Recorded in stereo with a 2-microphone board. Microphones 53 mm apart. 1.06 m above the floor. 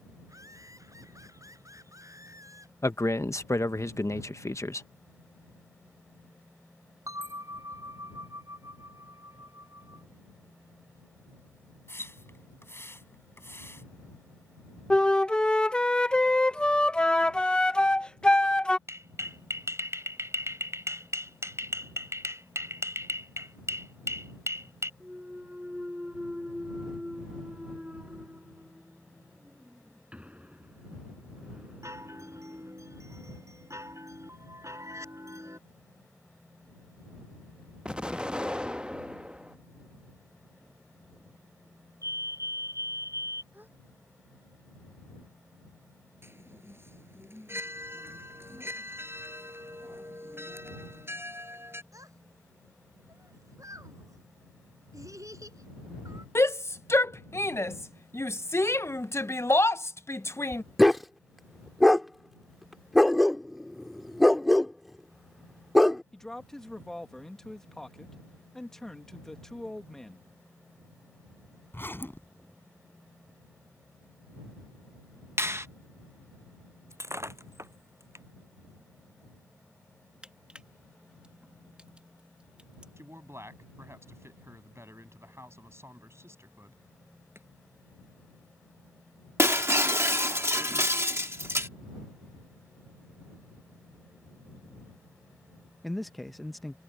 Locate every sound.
0.3 s laughter: 90° right; by 2.7 s 75° right (ahead or behind)
2.8 s a man speaking: 65° left (ahead or behind)
7.1 s a bell: 80° right
11.9 s a splash: 50° left (ahead or behind)
14.9 s a flute: 15° left (ahead or behind)
18.9 s a clap: 60° right (ahead or behind)
25.0 s a clunk: 25° right (ahead or behind)
31.8 s a chime: 65° right (ahead or behind)
37.9 s an explosion: 15° right (ahead or behind)
42.0 s a fire alarm: 75° right (ahead or behind)
43.5 s a gasp: 35° right (ahead or behind)
46.2 s a chime: 45° right (ahead or behind)
51.9 s a child speaking: 90° right
56.4 s a shout: 50° left (ahead or behind)
60.8 s a dog barking: centre (ahead or behind)
66.1 s a man speaking: 10° left (ahead or behind)
71.7 s a zipper: 45° left (ahead or behind)
75.4 s a finger snap: 55° right (ahead or behind)
76.9 s breaking glass: 55° right (ahead or behind)
80.2 s crushing: 20° right (ahead or behind)
83.0 s a man speaking: 55° right (ahead or behind)
87.3 s chopping: 50° right (ahead or behind)
89.4 s breaking glass: 55° right (ahead or behind)
95.8 s a man speaking: centre (ahead or behind)